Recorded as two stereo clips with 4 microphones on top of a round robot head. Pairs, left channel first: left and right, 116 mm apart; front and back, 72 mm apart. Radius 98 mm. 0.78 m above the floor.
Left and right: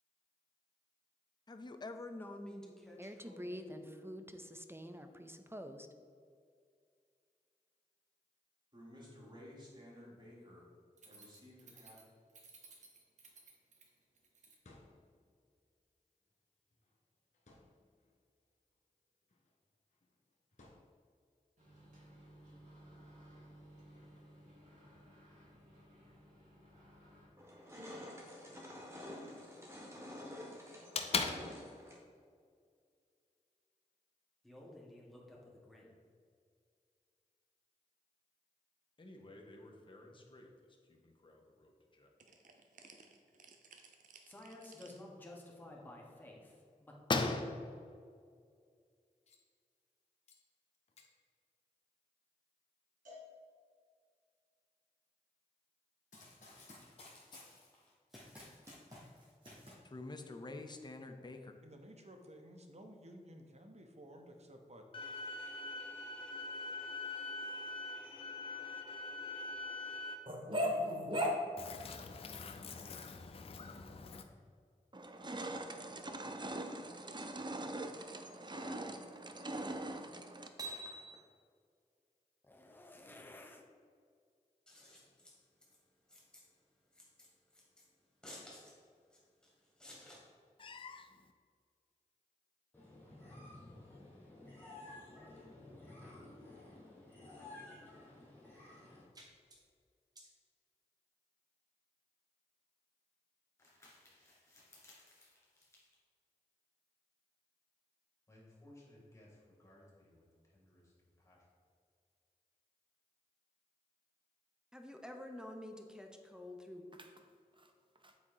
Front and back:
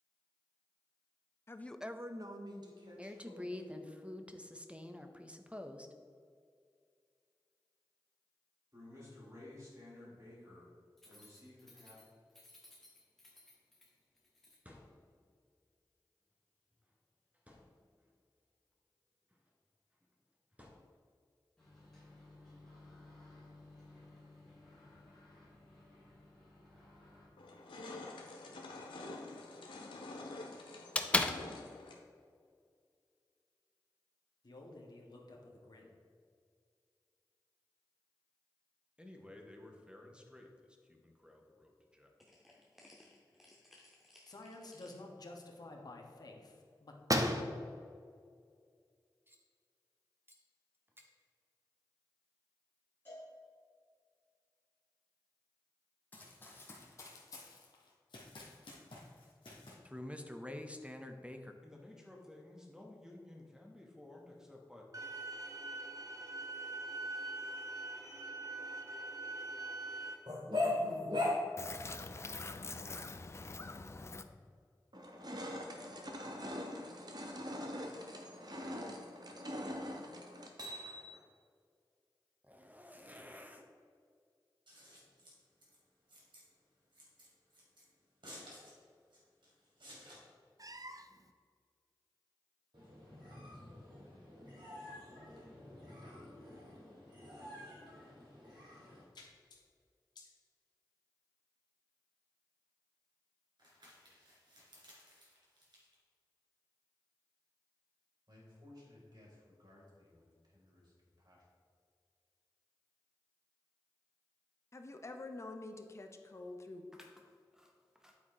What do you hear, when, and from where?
1.5 s a woman speaking: 45° left, 0.8 m; by 4.0 s 175° right, 3 m
3.0 s a woman speaking: 135° right, 0.7 m
8.7 s a man speaking: 135° right, 3 m
11.0 s keys jangling: 90° right, 1.2 m
14.7 s a thud: 110° left, 1.5 m
21.6 s a microwave: 90° right, 3.5 m
27.4 s crushing: 15° right, 0.8 m
30.9 s a door slam: 70° left, 0.7 m
34.4 s a man speaking: straight ahead, 1.6 m
39.0 s a man speaking: 105° left, 1.4 m
42.2 s crushing: 95° right, 0.5 m
44.3 s a man speaking: 15° left, 1.4 m
47.1 s a door slam: 140° left, 0.8 m
49.3 s cutlery clinking: 115° left, 1.2 m
53.0 s a cowbell: 75° right, 2.5 m
56.1 s running footsteps: 65° left, 2 m; by 59.8 s 40° right, 2.5 m
59.9 s a man speaking: 115° left, 0.8 m
61.6 s a man speaking: 100° right, 1.0 m
64.9 s a violin: 135° left, 1.0 m
70.3 s a dog barking: 135° right, 0.9 m
71.6 s a bird: 50° left, 0.5 m
74.9 s crushing: 145° right, 0.6 m
80.6 s hammering: 150° right, 1.0 m
82.4 s a zipper: 140° left, 0.9 m
84.7 s scissors: 175° left, 2.5 m
90.6 s a cat meowing: 135° left, 0.5 m
92.7 s a squeak: 165° left, 2.5 m
99.2 s a splash: 30° right, 1.1 m
103.6 s crumpling: 155° left, 2.5 m
108.3 s a man speaking: 155° left, 3 m
114.7 s a woman speaking: 10° right, 0.9 m
116.9 s scissors: 105° right, 0.8 m